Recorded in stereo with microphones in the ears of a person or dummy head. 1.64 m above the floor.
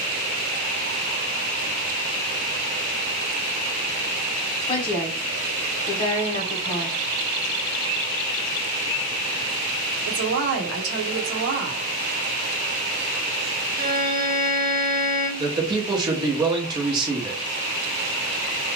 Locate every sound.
4.7 s a woman speaking: 30° left (ahead or behind), 0.8 m
10.1 s a woman speaking: 70° right (ahead or behind), 0.8 m
13.8 s a violin: 40° right (ahead or behind), 1.2 m
15.4 s a man speaking: 30° right (ahead or behind), 0.9 m